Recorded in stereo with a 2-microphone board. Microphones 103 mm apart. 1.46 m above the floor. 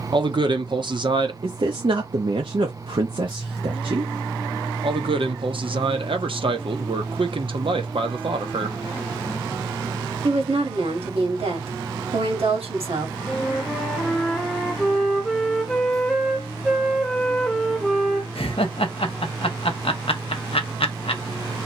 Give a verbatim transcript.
All the good impulses died. Is this not the mansion of Princess Hitachi? All the good impulses I had ever stifled were quickened to life by the thought of her. He was not a man to be in debt, or indulge himself.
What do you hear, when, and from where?
0.1 s a man speaking: 55° right (ahead or behind), 0.7 m
1.4 s a man speaking: 60° right (ahead or behind), 0.7 m
4.8 s a man speaking: 60° right (ahead or behind), 0.7 m
10.2 s a woman speaking: 75° right (ahead or behind), 1.6 m
13.3 s a flute: centre (ahead or behind), 0.7 m
18.4 s laughter: 70° left (ahead or behind), 0.8 m